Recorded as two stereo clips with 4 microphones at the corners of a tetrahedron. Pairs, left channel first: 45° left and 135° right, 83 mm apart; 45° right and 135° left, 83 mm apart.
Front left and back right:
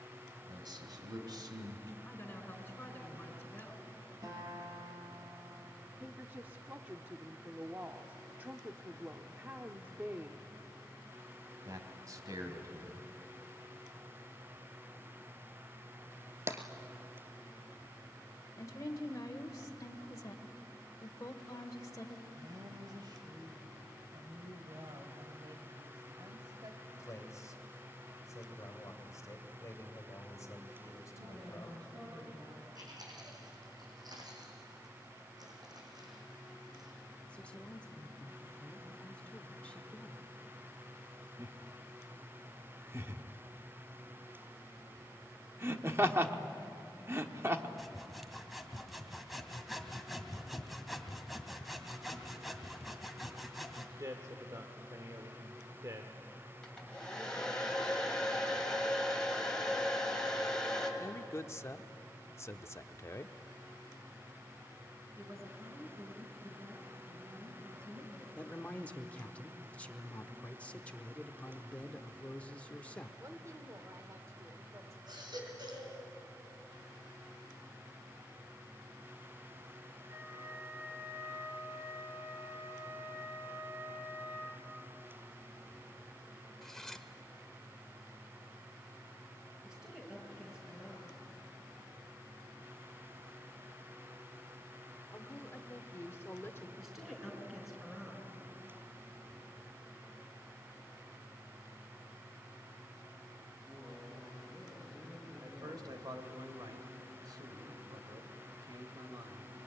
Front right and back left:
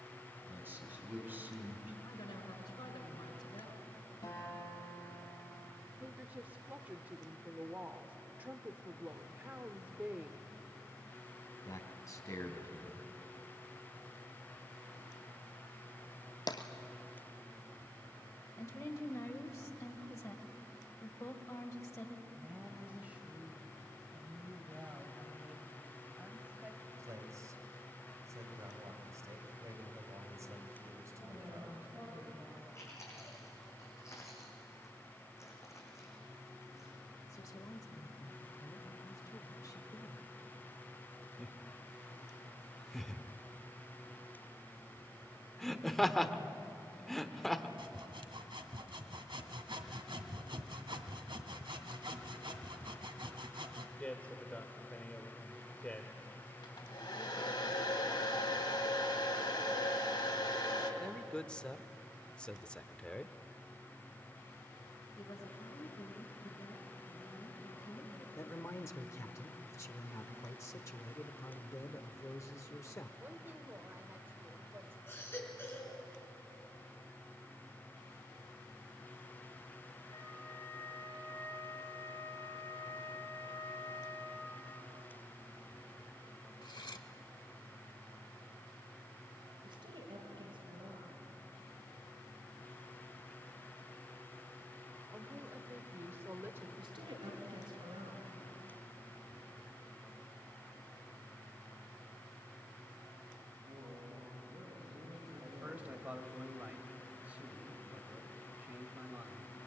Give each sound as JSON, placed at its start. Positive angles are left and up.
{"t": 0.5, "sound": "a man speaking", "azimuth_deg": -160, "distance_m": 4.0}
{"t": 2.0, "sound": "a woman speaking", "azimuth_deg": -25, "distance_m": 4.5}
{"t": 4.2, "sound": "a guitar", "azimuth_deg": -90, "distance_m": 8.0}
{"t": 6.0, "sound": "a woman speaking", "azimuth_deg": 180, "distance_m": 0.9}
{"t": 11.7, "sound": "a man speaking", "azimuth_deg": -90, "distance_m": 3.0}
{"t": 16.5, "sound": "tapping", "azimuth_deg": -80, "distance_m": 1.5}
{"t": 18.6, "sound": "a woman speaking", "azimuth_deg": 0, "distance_m": 1.8}
{"t": 22.3, "sound": "a woman speaking", "azimuth_deg": -155, "distance_m": 2.0}
{"t": 26.9, "sound": "a man speaking", "azimuth_deg": 90, "distance_m": 2.5}
{"t": 31.1, "sound": "a woman speaking", "azimuth_deg": -165, "distance_m": 8.5}
{"t": 32.8, "sound": "chewing", "azimuth_deg": -100, "distance_m": 4.5}
{"t": 37.3, "sound": "a woman speaking", "azimuth_deg": -25, "distance_m": 1.2}
{"t": 41.4, "sound": "laughter", "azimuth_deg": -130, "distance_m": 1.3}
{"t": 47.8, "sound": "sawing", "azimuth_deg": 135, "distance_m": 1.7}
{"t": 54.0, "sound": "a man speaking", "azimuth_deg": -110, "distance_m": 1.4}
{"t": 56.6, "sound": "a hair dryer", "azimuth_deg": -35, "distance_m": 3.5}
{"t": 61.0, "sound": "a man speaking", "azimuth_deg": 25, "distance_m": 0.8}
{"t": 65.2, "sound": "a woman speaking", "azimuth_deg": -80, "distance_m": 5.5}
{"t": 68.4, "sound": "a man speaking", "azimuth_deg": -20, "distance_m": 1.1}
{"t": 73.2, "sound": "a woman speaking", "azimuth_deg": -175, "distance_m": 1.7}
{"t": 75.1, "sound": "a baby crying", "azimuth_deg": -105, "distance_m": 4.5}
{"t": 80.1, "sound": "a flute", "azimuth_deg": -70, "distance_m": 6.5}
{"t": 86.6, "sound": "cutlery clinking", "azimuth_deg": -40, "distance_m": 1.0}
{"t": 89.6, "sound": "a woman speaking", "azimuth_deg": 145, "distance_m": 8.5}
{"t": 95.1, "sound": "a woman speaking", "azimuth_deg": 90, "distance_m": 1.6}
{"t": 96.8, "sound": "a woman speaking", "azimuth_deg": 135, "distance_m": 6.5}
{"t": 103.6, "sound": "a man speaking", "azimuth_deg": 140, "distance_m": 7.0}
{"t": 105.4, "sound": "a man speaking", "azimuth_deg": -160, "distance_m": 2.5}